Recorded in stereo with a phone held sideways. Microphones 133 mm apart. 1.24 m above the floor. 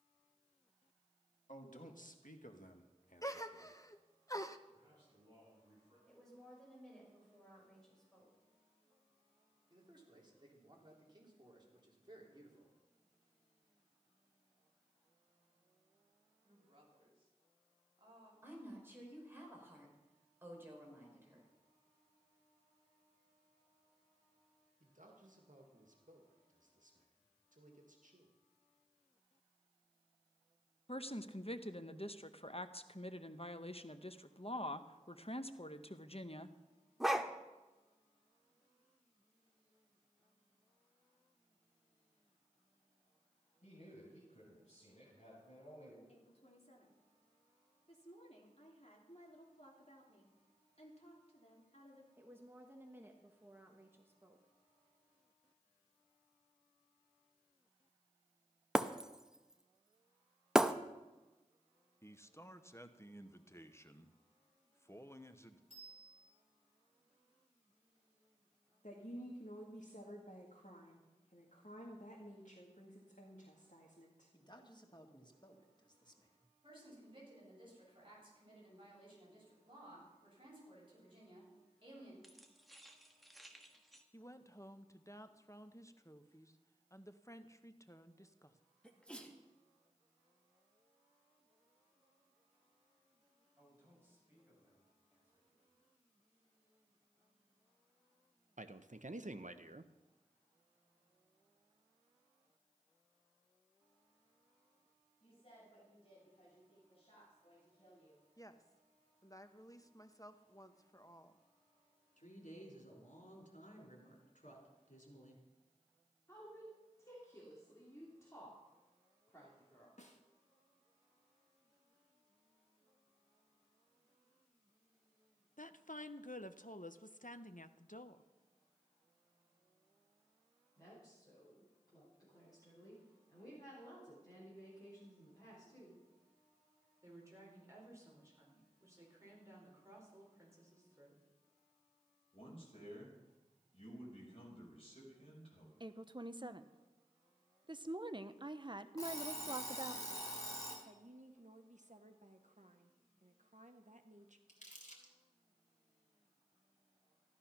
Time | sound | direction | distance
1.5 | a man speaking | 70° left (ahead or behind) | 2.0 m
3.2 | a gasp | 25° left (ahead or behind) | 0.7 m
4.7 | a man speaking | 30° right (ahead or behind) | 8 m
6.1 | a woman speaking | 5° left (ahead or behind) | 6.5 m
9.7 | a man speaking | 35° right (ahead or behind) | 3.5 m
16.4 | a woman speaking | 40° right (ahead or behind) | 3.5 m
18.4 | a woman speaking | 15° right (ahead or behind) | 4.5 m
24.8 | a man speaking | 75° right (ahead or behind) | 1.9 m
30.9 | a woman speaking | 45° left (ahead or behind) | 0.8 m
37.0 | a dog barking | centre (ahead or behind) | 0.9 m
43.6 | a man speaking | 60° left (ahead or behind) | 8.5 m
46.1 | a woman speaking | 50° left (ahead or behind) | 3.5 m
52.2 | a woman speaking | 15° right (ahead or behind) | 1.2 m
58.8 | breaking glass | 5° right (ahead or behind) | 0.6 m
62.0 | a man speaking | 20° left (ahead or behind) | 0.9 m
65.7 | a bicycle bell | 45° left (ahead or behind) | 8 m
68.8 | a woman speaking | 70° left (ahead or behind) | 2.0 m
74.3 | a man speaking | 30° left (ahead or behind) | 1.8 m
76.6 | a woman speaking | 40° right (ahead or behind) | 8 m
82.2 | keys jangling | centre (ahead or behind) | 1.6 m
84.1 | a woman speaking | 20° left (ahead or behind) | 0.8 m
88.8 | a sneeze | 10° left (ahead or behind) | 2.5 m
93.6 | a man speaking | 15° right (ahead or behind) | 9.5 m
98.6 | a man speaking | 70° right (ahead or behind) | 0.8 m
105.2 | a woman speaking | 45° left (ahead or behind) | 7 m
108.4 | a woman speaking | 25° left (ahead or behind) | 1.0 m
112.2 | a woman speaking | 75° left (ahead or behind) | 4.5 m
116.3 | a woman speaking | 25° left (ahead or behind) | 3 m
120.0 | a snare drum | 60° left (ahead or behind) | 1.6 m
125.6 | a woman speaking | 75° left (ahead or behind) | 0.7 m
130.8 | a woman speaking | 25° left (ahead or behind) | 9.5 m
137.0 | a woman speaking | 20° right (ahead or behind) | 5 m
142.3 | a man speaking | 45° left (ahead or behind) | 6 m
145.8 | a woman speaking | 35° right (ahead or behind) | 0.7 m
149.0 | an alarm clock | 25° left (ahead or behind) | 3 m
150.8 | a woman speaking | 65° right (ahead or behind) | 1.3 m
154.5 | crumpling | 70° left (ahead or behind) | 2.5 m